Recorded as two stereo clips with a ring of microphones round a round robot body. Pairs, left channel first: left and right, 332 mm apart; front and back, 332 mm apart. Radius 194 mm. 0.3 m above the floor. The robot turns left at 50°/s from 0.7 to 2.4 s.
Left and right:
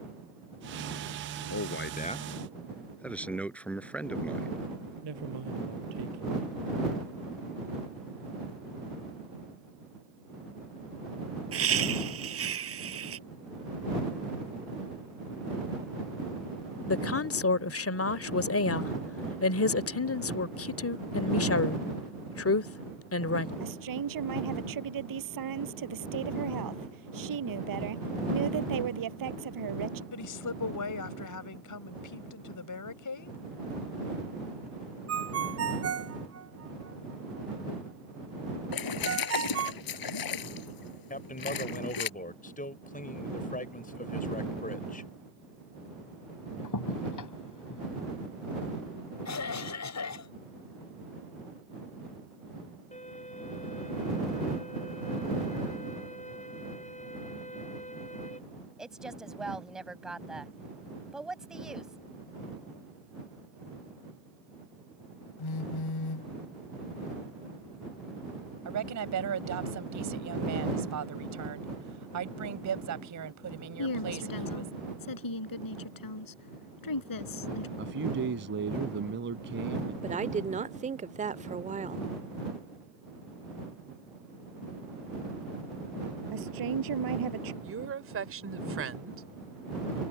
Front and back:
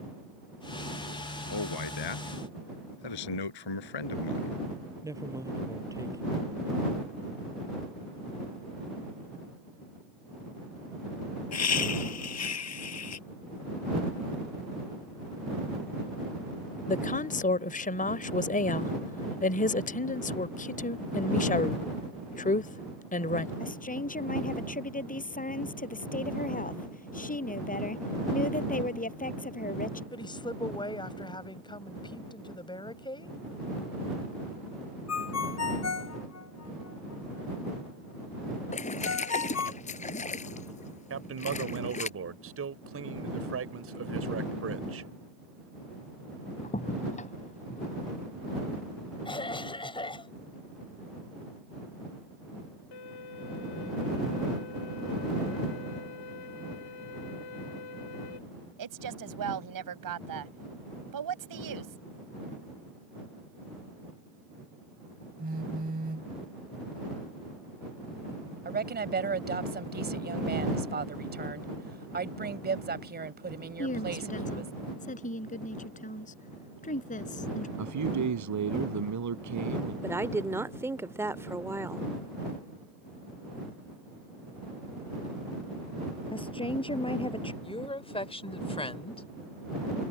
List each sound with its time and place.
1.5 s a man speaking: 50° left; by 4.6 s 5° left
5.0 s a man speaking: 100° right
11.5 s laughter: 40° right
16.9 s a woman speaking: 60° left
23.6 s a woman speaking: 65° right
30.1 s a woman speaking: 75° left
35.1 s a ringtone: 45° right
38.7 s a splash: 70° left
41.1 s a man speaking: 150° left
46.6 s a crack: 70° left
49.2 s a cough: 75° left
52.9 s a violin: 20° left
58.8 s a woman speaking: straight behind
65.4 s a phone buzzing: 115° left
68.7 s a woman speaking: 120° right
73.8 s a woman speaking: 70° left
77.8 s a man speaking: 150° right
80.0 s a woman speaking: 110° right
86.3 s a woman speaking: 75° right
87.6 s a woman speaking: 65° right